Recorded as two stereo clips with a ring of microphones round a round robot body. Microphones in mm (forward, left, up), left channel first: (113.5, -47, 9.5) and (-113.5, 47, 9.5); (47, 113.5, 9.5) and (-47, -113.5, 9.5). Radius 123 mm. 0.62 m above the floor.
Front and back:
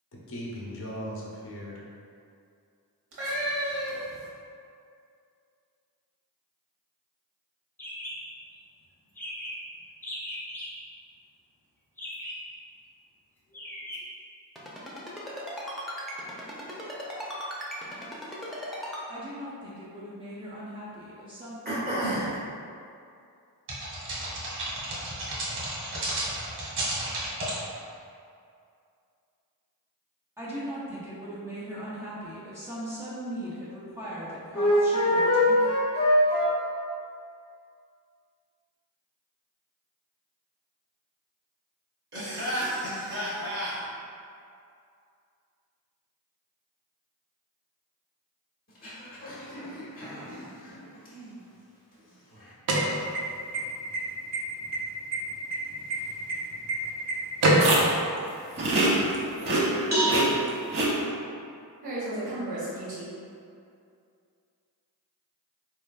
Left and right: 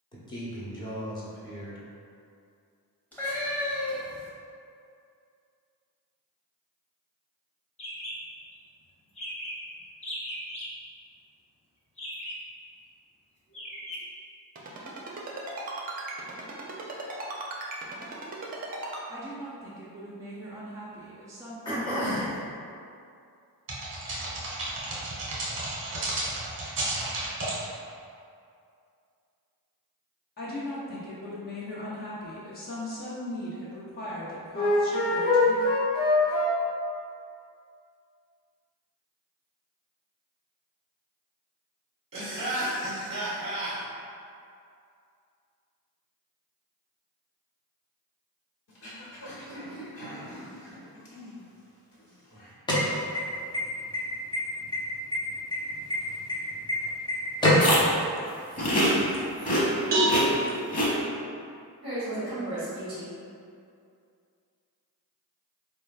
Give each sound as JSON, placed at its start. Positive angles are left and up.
{"t": 0.1, "sound": "a man speaking", "azimuth_deg": -5, "distance_m": 0.9}
{"t": 3.1, "sound": "a cat meowing", "azimuth_deg": 150, "distance_m": 1.1}
{"t": 7.8, "sound": "a bird", "azimuth_deg": 50, "distance_m": 0.6}
{"t": 14.6, "sound": "a ringtone", "azimuth_deg": -110, "distance_m": 0.6}
{"t": 19.1, "sound": "a woman speaking", "azimuth_deg": -175, "distance_m": 0.5}
{"t": 21.6, "sound": "throat clearing", "azimuth_deg": 130, "distance_m": 1.4}
{"t": 23.7, "sound": "typing on a keyboard", "azimuth_deg": -155, "distance_m": 1.2}
{"t": 30.4, "sound": "a woman speaking", "azimuth_deg": 85, "distance_m": 1.1}
{"t": 34.5, "sound": "a flute", "azimuth_deg": 30, "distance_m": 0.9}
{"t": 42.1, "sound": "laughter", "azimuth_deg": -175, "distance_m": 1.4}
{"t": 48.7, "sound": "throat clearing", "azimuth_deg": 30, "distance_m": 1.1}
{"t": 52.7, "sound": "an alarm", "azimuth_deg": 140, "distance_m": 0.6}
{"t": 57.6, "sound": "chewing", "azimuth_deg": 120, "distance_m": 0.6}
{"t": 59.9, "sound": "a cowbell", "azimuth_deg": -130, "distance_m": 1.2}
{"t": 61.8, "sound": "a woman speaking", "azimuth_deg": 180, "distance_m": 1.6}